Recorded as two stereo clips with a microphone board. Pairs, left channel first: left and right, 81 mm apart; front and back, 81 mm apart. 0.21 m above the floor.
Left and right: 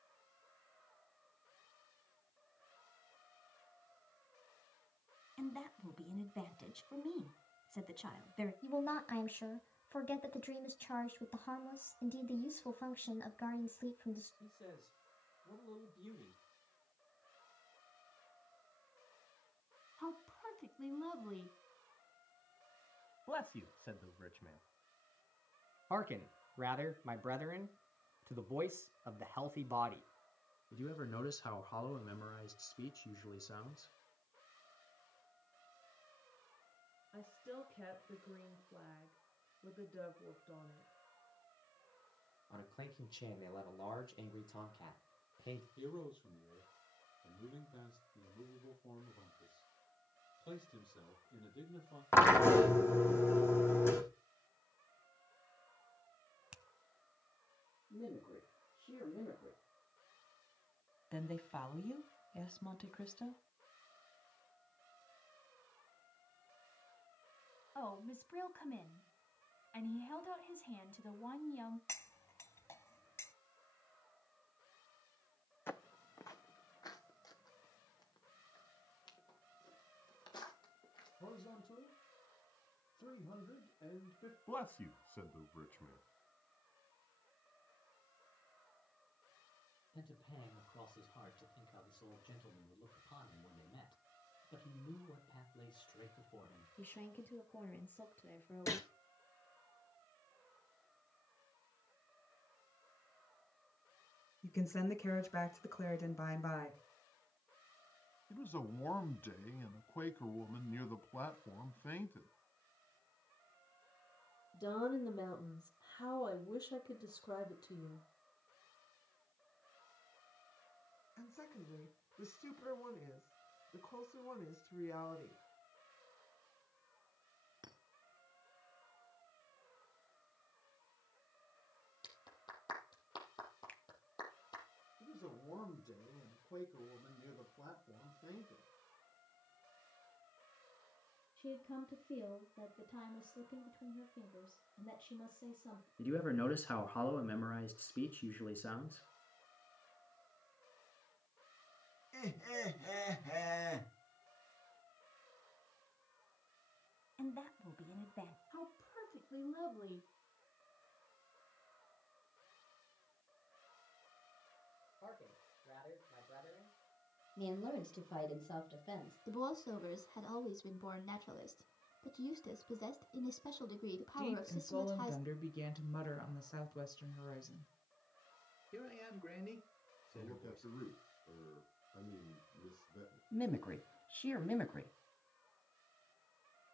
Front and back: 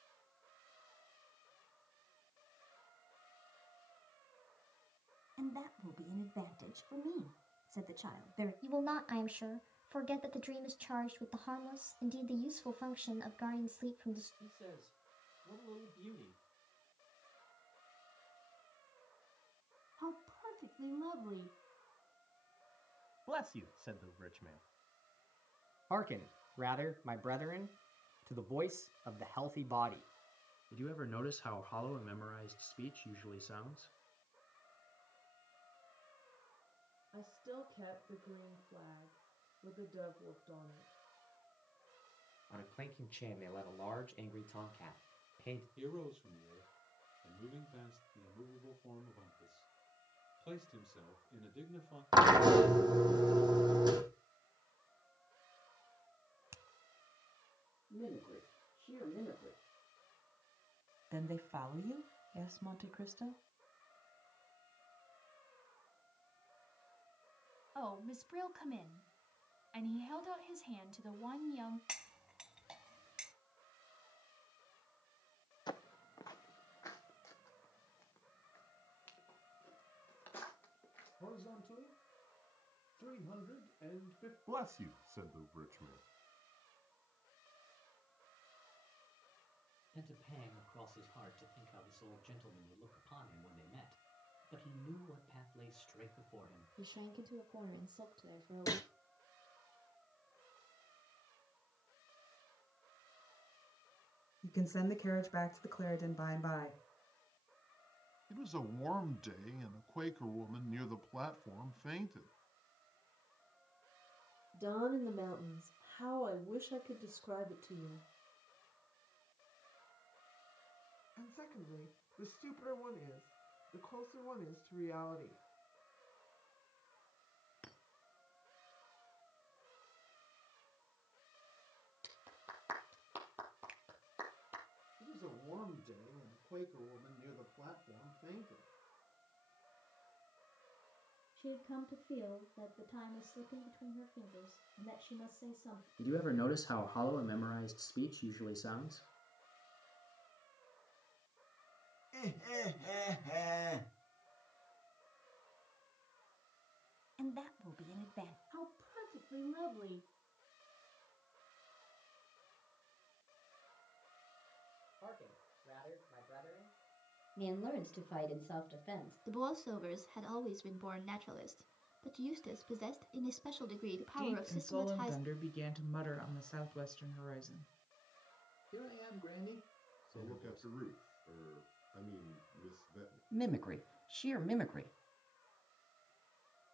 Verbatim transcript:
"And that will be an advantage for me," said the child very You will not, I am sure, forget that the dream is charged with the harmless, indeed the useful function of guarding sleep from the... He says, what a little beauty. How perfectly lovely. Bless you, said the rich man. Hearken, rather, my brethren, to the voice of the healthy body. Did you ever notice how hollow a memorized speech usually sounds? I still kept the green flag with the dove worked on it. On a clanking chain they let a large, angry tomcat paint. He arose from the earth, and moving past the immovable form of Uncas, placed himself in a dignified... Mimicry. Sheer mimicry. Then they follow you? Asked Monte Cristo. Oh, Miss Brill, come in. And he held out his hand to the one young... Horizontal, three hundred fifty... Bless you, said the rich man. Sent a pang across his heart to think how this old gentleman would look upon him when they met. But he knew what path lay straight before him. He shrank into a corner and sulked there for a week. You can send the carriage back to the Clarendon by and by. It was a warm day, and a Quaker woman near the platform fainted. Dawn in the mountains. How I wish I could describe it to you. And secondly, the stupider one is, the closer one is to reality. It was a warm day, and a Quaker woman near the platform fainted. She had come to feel that the time was slipping between her fingers, and that she must say something. Did you ever notice how hollow a memorized speech usually sounds? And that will be an advantage. How perfectly lovely. Hearken, rather, my brethren. Man learns to fight in self-defense. The Bolsovers had always been born naturalists, but Eustace possessed in a special degree the power Deep of systematizing... Deep and sullen thunder began to mutter on the southwestern horizon. Here I am, Granny. So look at the roof, er, I mean, Miss Bentley. Mimicry, sheer mimicry.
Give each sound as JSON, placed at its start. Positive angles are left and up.
{"t": 5.4, "sound": "a woman speaking", "azimuth_deg": 170, "distance_m": 1.9}
{"t": 8.6, "sound": "a woman speaking", "azimuth_deg": 125, "distance_m": 1.5}
{"t": 14.4, "sound": "a man speaking", "azimuth_deg": 100, "distance_m": 6.0}
{"t": 20.0, "sound": "a woman speaking", "azimuth_deg": 175, "distance_m": 1.7}
{"t": 23.3, "sound": "a man speaking", "azimuth_deg": 120, "distance_m": 1.0}
{"t": 25.9, "sound": "a man speaking", "azimuth_deg": -135, "distance_m": 1.3}
{"t": 30.7, "sound": "a man speaking", "azimuth_deg": 65, "distance_m": 1.9}
{"t": 37.1, "sound": "a woman speaking", "azimuth_deg": 160, "distance_m": 3.5}
{"t": 42.5, "sound": "a man speaking", "azimuth_deg": 70, "distance_m": 3.5}
{"t": 45.8, "sound": "a man speaking", "azimuth_deg": 100, "distance_m": 6.5}
{"t": 52.1, "sound": "a drill", "azimuth_deg": 150, "distance_m": 4.5}
{"t": 56.5, "sound": "a finger snap", "azimuth_deg": -160, "distance_m": 1.0}
{"t": 57.9, "sound": "a man speaking", "azimuth_deg": 65, "distance_m": 9.5}
{"t": 61.1, "sound": "a woman speaking", "azimuth_deg": 155, "distance_m": 1.3}
{"t": 67.8, "sound": "a woman speaking", "azimuth_deg": 110, "distance_m": 1.6}
{"t": 71.9, "sound": "cutlery clinking", "azimuth_deg": 105, "distance_m": 0.6}
{"t": 75.7, "sound": "footsteps", "azimuth_deg": 25, "distance_m": 0.9}
{"t": 81.2, "sound": "a man speaking", "azimuth_deg": 70, "distance_m": 4.0}
{"t": 84.5, "sound": "a man speaking", "azimuth_deg": 145, "distance_m": 1.2}
{"t": 89.9, "sound": "a man speaking", "azimuth_deg": 85, "distance_m": 6.5}
{"t": 96.8, "sound": "a woman speaking", "azimuth_deg": 155, "distance_m": 3.5}
{"t": 98.7, "sound": "a gunshot", "azimuth_deg": 40, "distance_m": 2.5}
{"t": 104.4, "sound": "a woman speaking", "azimuth_deg": 45, "distance_m": 2.5}
{"t": 108.3, "sound": "a man speaking", "azimuth_deg": 100, "distance_m": 1.0}
{"t": 114.5, "sound": "a woman speaking", "azimuth_deg": 120, "distance_m": 5.0}
{"t": 121.2, "sound": "a woman speaking", "azimuth_deg": 55, "distance_m": 2.0}
{"t": 127.6, "sound": "a clink", "azimuth_deg": -75, "distance_m": 1.9}
{"t": 132.0, "sound": "a clap", "azimuth_deg": 115, "distance_m": 4.5}
{"t": 133.7, "sound": "a finger snap", "azimuth_deg": 130, "distance_m": 1.3}
{"t": 135.0, "sound": "a man speaking", "azimuth_deg": 125, "distance_m": 5.0}
{"t": 141.4, "sound": "a woman speaking", "azimuth_deg": 55, "distance_m": 4.5}
{"t": 146.0, "sound": "a man speaking", "azimuth_deg": 25, "distance_m": 1.9}
{"t": 152.1, "sound": "laughter", "azimuth_deg": 45, "distance_m": 2.5}
{"t": 157.2, "sound": "a woman speaking", "azimuth_deg": 100, "distance_m": 1.2}
{"t": 158.5, "sound": "a woman speaking", "azimuth_deg": 130, "distance_m": 3.5}
{"t": 165.0, "sound": "a man speaking", "azimuth_deg": 95, "distance_m": 8.5}
{"t": 167.4, "sound": "a woman speaking", "azimuth_deg": 70, "distance_m": 6.0}
{"t": 169.3, "sound": "a woman speaking", "azimuth_deg": 95, "distance_m": 1.7}
{"t": 174.2, "sound": "a woman speaking", "azimuth_deg": 80, "distance_m": 3.0}
{"t": 178.7, "sound": "a man speaking", "azimuth_deg": 25, "distance_m": 2.5}
{"t": 180.1, "sound": "a man speaking", "azimuth_deg": 100, "distance_m": 3.0}
{"t": 183.3, "sound": "a man speaking", "azimuth_deg": 70, "distance_m": 1.2}